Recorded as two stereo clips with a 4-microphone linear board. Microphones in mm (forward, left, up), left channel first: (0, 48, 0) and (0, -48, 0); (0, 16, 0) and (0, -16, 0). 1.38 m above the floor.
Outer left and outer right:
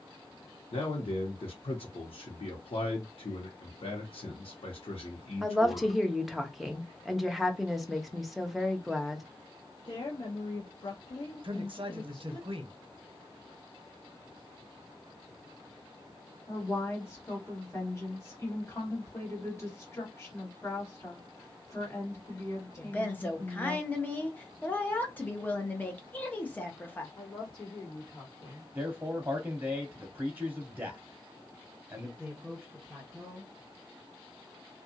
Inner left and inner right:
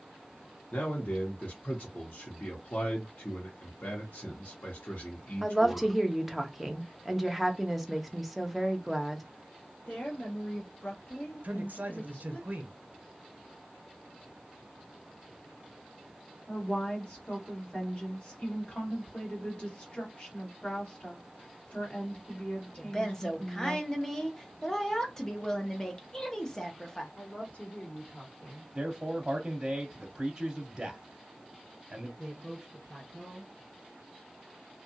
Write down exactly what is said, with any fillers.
Now and then, this principle should be applied to an emphatic sentence by stressing each word. I love to hear you talking, and your happiness makes me so very glad. Their memory of Brooklyn. I'm excited to see the Queen. Her wide scope of vengeance even contemplated the destruction of Graustark. For end to be obtained. You've been so kind to me that I ought to be willing to make any sacrifice. I love to hear you talking. Therefore, hearken they to the preachers of death. And if they approach the plateau,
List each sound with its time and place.
0.7 s a man speaking: 75° left (ahead or behind), 0.8 m
5.4 s a woman speaking: centre (ahead or behind), 0.7 m
9.9 s a woman speaking: 55° left (ahead or behind), 0.6 m
11.4 s a man speaking: 65° right (ahead or behind), 0.7 m
16.5 s a woman speaking: 30° left (ahead or behind), 1.8 m
22.8 s a woman speaking: 20° left (ahead or behind), 0.9 m
27.2 s a woman speaking: 45° left (ahead or behind), 1.6 m
28.8 s a man speaking: 25° right (ahead or behind), 0.6 m
32.2 s a man speaking: 15° right (ahead or behind), 1.8 m